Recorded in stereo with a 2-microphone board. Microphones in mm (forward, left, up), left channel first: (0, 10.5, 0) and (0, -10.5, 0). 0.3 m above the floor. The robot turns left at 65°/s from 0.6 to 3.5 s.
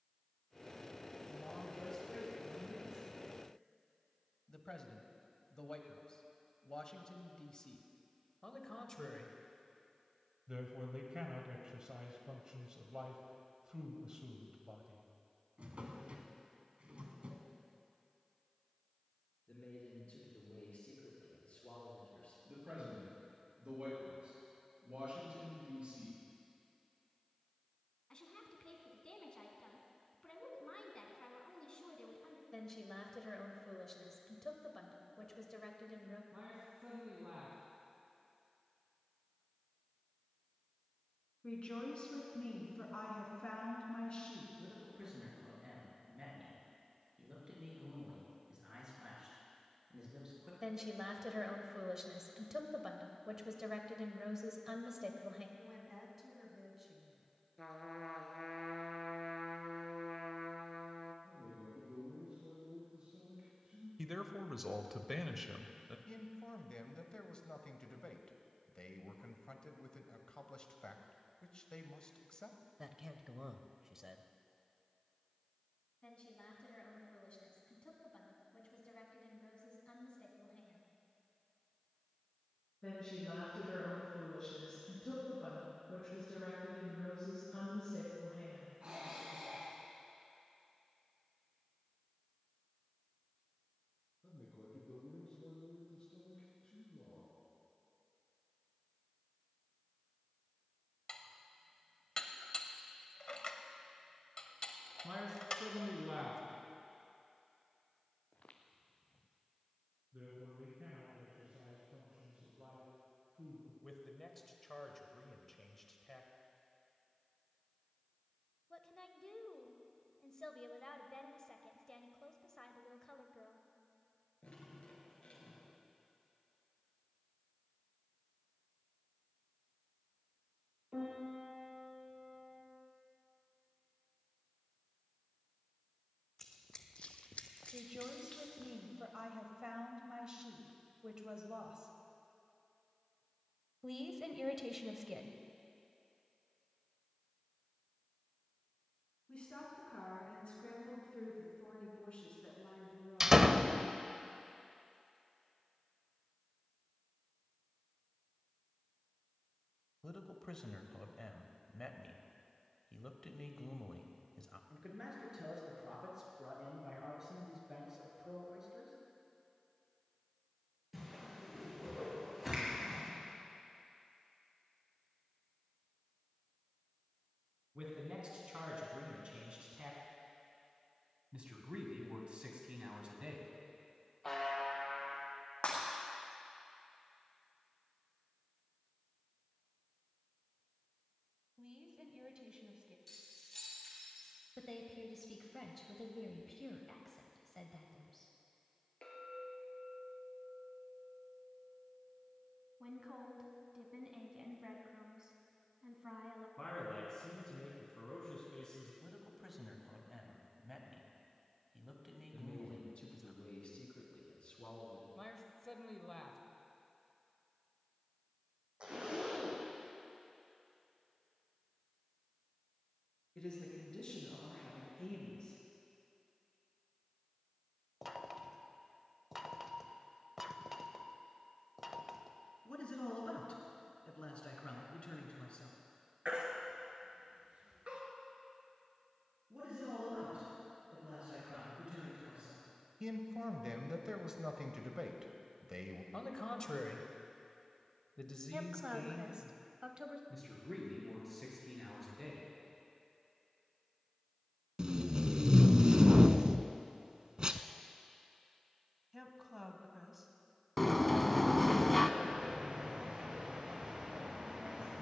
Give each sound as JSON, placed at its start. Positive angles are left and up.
{"t": 1.3, "sound": "a man speaking", "azimuth_deg": 70, "distance_m": 5.5}
{"t": 4.5, "sound": "a man speaking", "side_deg": 35, "distance_m": 1.4}
{"t": 8.4, "sound": "a man speaking", "side_deg": 25, "distance_m": 1.5}
{"t": 10.5, "sound": "a man speaking", "side_deg": -35, "distance_m": 1.9}
{"t": 15.6, "sound": "a drawer", "side_deg": -70, "distance_m": 1.4}
{"t": 19.5, "sound": "a man speaking", "side_deg": 80, "distance_m": 5.5}
{"t": 22.4, "sound": "a man speaking", "side_deg": -60, "distance_m": 6.5}
{"t": 28.1, "sound": "a woman speaking", "side_deg": 45, "distance_m": 2.0}
{"t": 32.5, "sound": "a woman speaking", "side_deg": 15, "distance_m": 1.5}
{"t": 36.3, "sound": "a man speaking", "side_deg": -60, "distance_m": 2.5}
{"t": 41.4, "sound": "a woman speaking", "side_deg": 50, "distance_m": 3.0}
{"t": 44.6, "sound": "a man speaking", "side_deg": -35, "distance_m": 5.0}
{"t": 50.6, "sound": "a woman speaking", "side_deg": -20, "distance_m": 1.4}
{"t": 55.6, "sound": "a woman speaking", "side_deg": -10, "distance_m": 2.5}
{"t": 57.6, "sound": "a trumpet", "side_deg": 5, "distance_m": 1.1}
{"t": 61.2, "sound": "a man speaking", "side_deg": -50, "distance_m": 6.0}
{"t": 64.0, "sound": "a man speaking", "side_deg": -10, "distance_m": 0.9}
{"t": 66.1, "sound": "a man speaking", "side_deg": 40, "distance_m": 1.2}
{"t": 72.8, "sound": "a man speaking", "side_deg": -20, "distance_m": 0.9}
{"t": 76.0, "sound": "a woman speaking", "side_deg": 55, "distance_m": 2.5}
{"t": 82.8, "sound": "a woman speaking", "side_deg": 20, "distance_m": 5.5}
{"t": 88.8, "sound": "a cough", "side_deg": -65, "distance_m": 3.5}
{"t": 94.2, "sound": "a man speaking", "side_deg": 35, "distance_m": 3.5}
{"t": 101.1, "sound": "dishes clattering", "side_deg": 35, "distance_m": 1.0}
{"t": 105.0, "sound": "a man speaking", "side_deg": -25, "distance_m": 3.0}
{"t": 108.3, "sound": "footsteps", "side_deg": 70, "distance_m": 1.4}
{"t": 110.1, "sound": "a man speaking", "side_deg": -70, "distance_m": 3.5}
{"t": 113.8, "sound": "a man speaking", "side_deg": 10, "distance_m": 1.5}
{"t": 118.7, "sound": "a woman speaking", "side_deg": 30, "distance_m": 1.1}
{"t": 124.4, "sound": "dripping", "side_deg": 75, "distance_m": 3.5}
{"t": 130.9, "sound": "a piano", "side_deg": -40, "distance_m": 3.5}
{"t": 136.4, "sound": "running footsteps", "side_deg": 15, "distance_m": 1.4}
{"t": 137.7, "sound": "a woman speaking", "side_deg": -35, "distance_m": 1.6}
{"t": 143.8, "sound": "a woman speaking", "side_deg": -15, "distance_m": 1.1}
{"t": 149.3, "sound": "a woman speaking", "side_deg": 55, "distance_m": 4.0}
{"t": 153.2, "sound": "a door slam", "side_deg": -25, "distance_m": 0.6}
{"t": 160.0, "sound": "a man speaking", "side_deg": 25, "distance_m": 1.0}
{"t": 164.7, "sound": "a man speaking", "side_deg": -25, "distance_m": 4.5}
{"t": 170.9, "sound": "a whoosh", "side_deg": -15, "distance_m": 6.0}
{"t": 172.5, "sound": "a finger snap", "side_deg": -45, "distance_m": 5.5}
{"t": 177.8, "sound": "a man speaking", "side_deg": -50, "distance_m": 2.5}
{"t": 181.3, "sound": "a man speaking", "side_deg": -55, "distance_m": 2.5}
{"t": 184.2, "sound": "a buzzer", "side_deg": 15, "distance_m": 2.5}
{"t": 185.6, "sound": "breaking glass", "side_deg": 60, "distance_m": 3.5}
{"t": 191.6, "sound": "a woman speaking", "side_deg": -40, "distance_m": 1.7}
{"t": 193.1, "sound": "keys jangling", "side_deg": 15, "distance_m": 6.0}
{"t": 194.6, "sound": "a woman speaking", "side_deg": 10, "distance_m": 1.2}
{"t": 199.0, "sound": "a clink", "side_deg": 55, "distance_m": 4.0}
{"t": 202.8, "sound": "a woman speaking", "side_deg": -30, "distance_m": 2.0}
{"t": 206.6, "sound": "a man speaking", "side_deg": 25, "distance_m": 2.5}
{"t": 209.0, "sound": "a man speaking", "side_deg": -5, "distance_m": 2.0}
{"t": 212.3, "sound": "a man speaking", "side_deg": 65, "distance_m": 3.0}
{"t": 215.2, "sound": "a man speaking", "side_deg": 10, "distance_m": 1.2}
{"t": 218.8, "sound": "a zipper", "side_deg": -55, "distance_m": 3.5}
{"t": 223.3, "sound": "a man speaking", "side_deg": 45, "distance_m": 5.0}
{"t": 228.0, "sound": "knocking", "side_deg": -10, "distance_m": 0.8}
{"t": 232.7, "sound": "a man speaking", "side_deg": 65, "distance_m": 3.0}
{"t": 236.2, "sound": "a baby crying", "side_deg": -60, "distance_m": 2.0}
{"t": 239.5, "sound": "a man speaking", "side_deg": -65, "distance_m": 6.0}
{"t": 243.0, "sound": "a man speaking", "side_deg": -30, "distance_m": 1.0}
{"t": 246.1, "sound": "a man speaking", "side_deg": 35, "distance_m": 1.3}
{"t": 248.5, "sound": "a woman speaking", "side_deg": -45, "distance_m": 1.2}
{"t": 250.3, "sound": "a man speaking", "side_deg": 0, "distance_m": 4.0}
{"t": 254.8, "sound": "tape being pulled", "side_deg": -45, "distance_m": 0.5}
{"t": 259.1, "sound": "a woman speaking", "side_deg": -5, "distance_m": 1.5}
{"t": 260.8, "sound": "a sliding door", "side_deg": 0, "distance_m": 0.8}
{"t": 262.2, "sound": "footsteps", "side_deg": -50, "distance_m": 2.5}